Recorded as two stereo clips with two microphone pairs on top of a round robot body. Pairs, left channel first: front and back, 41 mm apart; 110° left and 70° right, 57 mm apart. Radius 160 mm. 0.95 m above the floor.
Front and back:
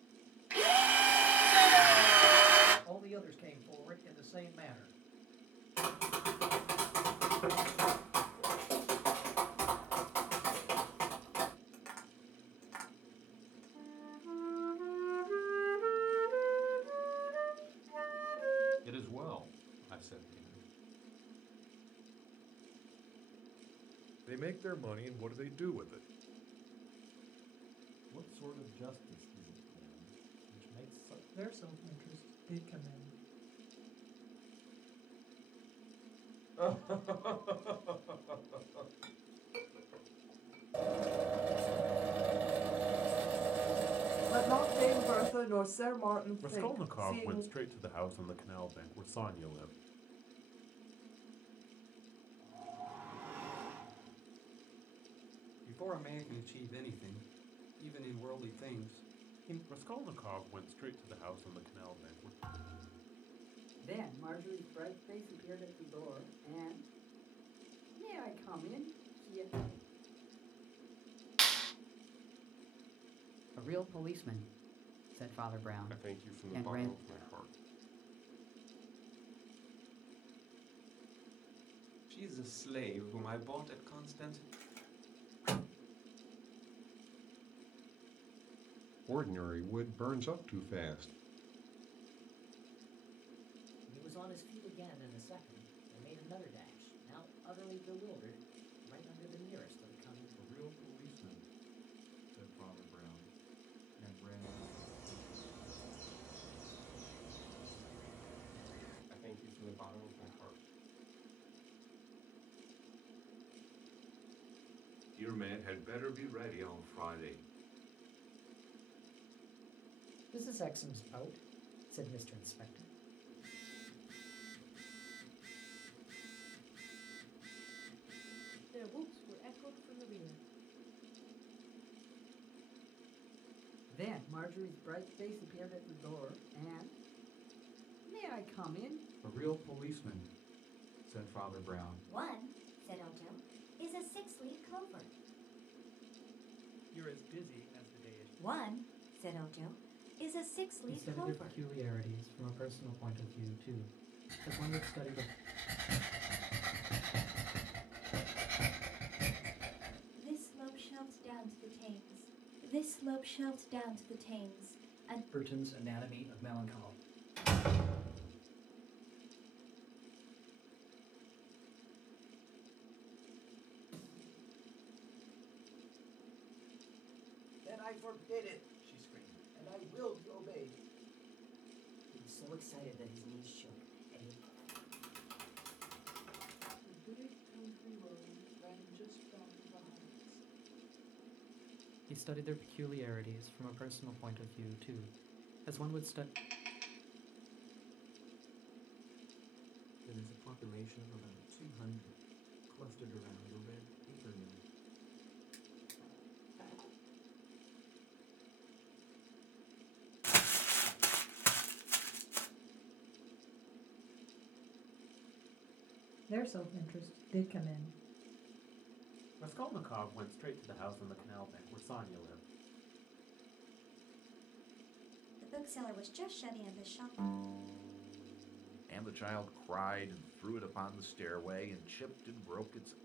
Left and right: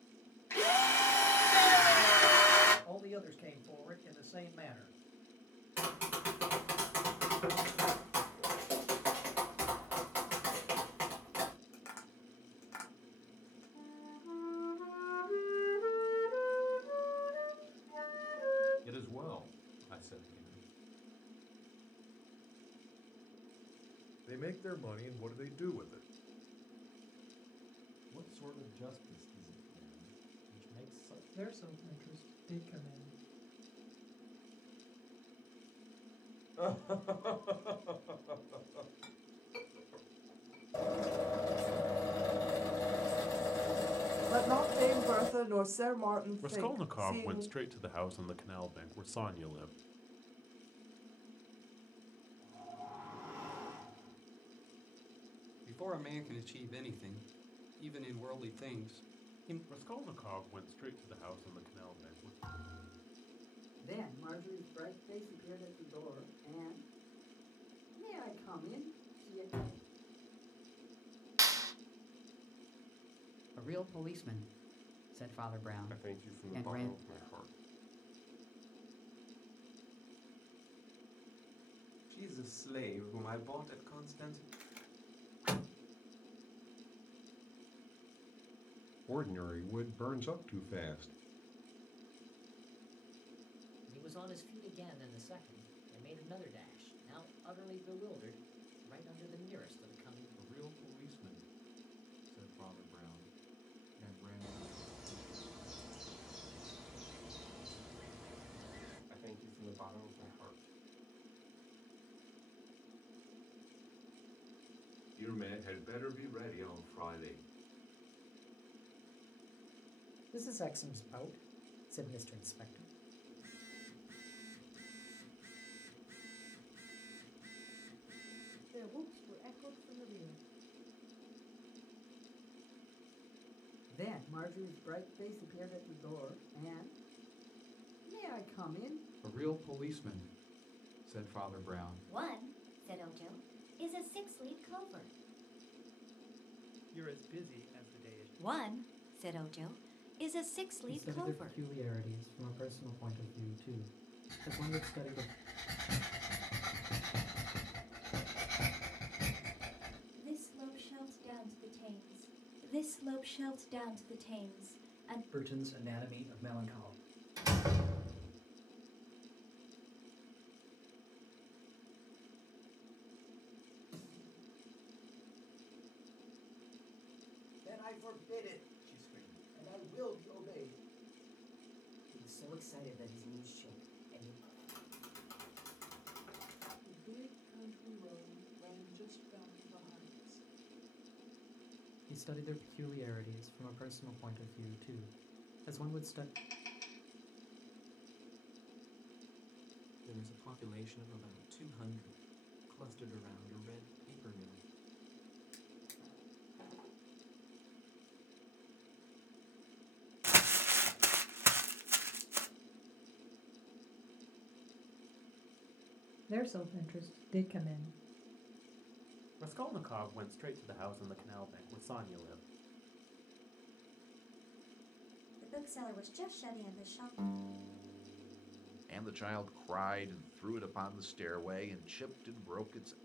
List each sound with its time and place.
0.5 s a drill: 145° left, 1.8 m
2.9 s a man speaking: 55° left, 1.1 m
5.8 s tapping: 20° right, 0.8 m
11.7 s tapping: 65° left, 0.6 m
13.8 s a flute: 125° left, 0.6 m
18.9 s a man speaking: 150° left, 0.8 m
24.3 s a man speaking: 150° left, 0.5 m
28.1 s a man speaking: 150° right, 0.9 m
31.3 s a woman speaking: 175° right, 0.9 m
36.6 s laughter: 55° left, 0.9 m
39.0 s a clink: 175° right, 0.9 m
40.7 s a drill: 120° left, 1.5 m
44.3 s a woman speaking: 25° right, 0.6 m
46.4 s a man speaking: 25° left, 0.5 m
52.4 s a whoosh: 130° right, 0.5 m
55.7 s a man speaking: 20° left, 0.8 m
59.7 s a man speaking: 175° left, 0.7 m
62.4 s a thud: 115° left, 1.6 m
63.8 s a man speaking: 140° left, 1.5 m
69.5 s a gunshot: 55° left, 0.9 m
71.4 s a clap: 85° right, 0.6 m
73.6 s a man speaking: 175° right, 0.7 m
75.9 s a man speaking: 110° left, 0.6 m
82.1 s a man speaking: 100° left, 1.2 m
84.5 s a rattle: straight ahead, 1.1 m
89.1 s a man speaking: 155° left, 0.6 m
93.9 s a man speaking: 10° left, 1.3 m
100.4 s a man speaking: 10° left, 0.9 m
104.4 s a bird: 10° left, 0.8 m
109.1 s a man speaking: 50° right, 1.4 m
115.2 s a man speaking: 145° left, 1.3 m
120.3 s a man speaking: 60° left, 0.6 m
123.3 s a phone buzzing: 100° right, 0.9 m
128.7 s a woman speaking: 85° right, 1.3 m
133.9 s a man speaking: 85° left, 0.8 m
139.2 s a man speaking: 10° left, 1.1 m
142.1 s a woman speaking: straight ahead, 1.4 m
146.9 s a man speaking: 25° right, 0.7 m
148.4 s a woman speaking: 20° left, 0.7 m
150.9 s a man speaking: 70° left, 0.7 m
154.3 s breathing: 135° left, 0.5 m
160.1 s a woman speaking: 80° right, 1.0 m
162.6 s a woman speaking: 165° right, 0.9 m
165.3 s a man speaking: 35° right, 1.2 m
167.4 s a door slam: 75° right, 1.1 m
173.9 s a snare drum: 50° right, 0.6 m
177.7 s a man speaking: 90° left, 1.5 m
182.1 s a man speaking: 125° left, 1.6 m
184.4 s tapping: 95° left, 1.7 m
186.8 s a woman speaking: 30° right, 1.2 m
192.1 s a man speaking: 140° left, 0.5 m
196.3 s tapping: 115° left, 1.1 m
200.1 s a man speaking: 20° left, 1.0 m
205.5 s a drawer: 65° left, 1.2 m
210.2 s crumpling: 25° right, 0.5 m
216.3 s a woman speaking: 15° right, 0.7 m
219.4 s a man speaking: 25° right, 0.6 m
225.4 s a woman speaking: 90° left, 1.2 m
227.2 s a guitar: 60° right, 0.5 m
228.9 s a man speaking: 5° right, 0.6 m